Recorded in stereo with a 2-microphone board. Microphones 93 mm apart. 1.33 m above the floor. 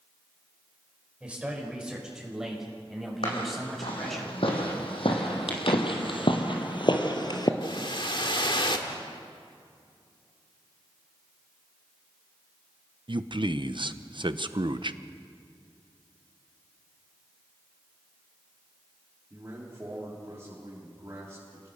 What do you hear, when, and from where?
1.2 s a man speaking: 15° right (ahead or behind), 4.5 m; by 4.2 s 5° left (ahead or behind), 7.5 m
3.2 s footsteps: 70° left (ahead or behind), 5 m; by 7.5 s 45° left (ahead or behind), 2 m
7.6 s a whoosh: 55° left (ahead or behind), 1.5 m
13.1 s a man speaking: 60° right (ahead or behind), 0.8 m
19.3 s a man speaking: 30° right (ahead or behind), 4 m